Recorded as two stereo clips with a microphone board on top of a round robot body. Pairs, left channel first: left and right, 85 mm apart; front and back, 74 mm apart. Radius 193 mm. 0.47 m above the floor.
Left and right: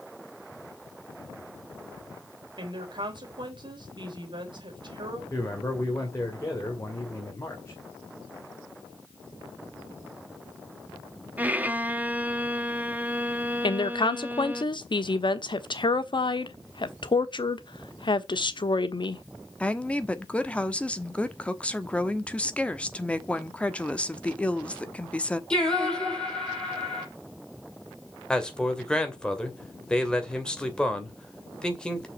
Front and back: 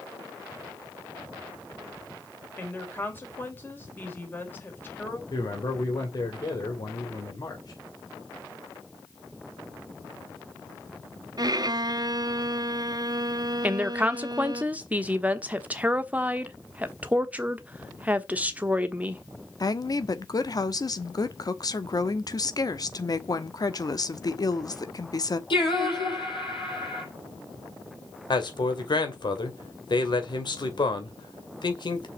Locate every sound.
2.6 s a woman speaking: 65° right, 3.5 m
5.3 s a man speaking: 30° left, 3 m
11.4 s a violin: 160° right, 1.0 m
13.6 s a woman speaking: 110° left, 1.4 m
19.6 s a woman speaking: 15° left, 1.4 m
25.5 s singing: 5° left, 5.5 m
28.3 s a man speaking: 10° left, 2.5 m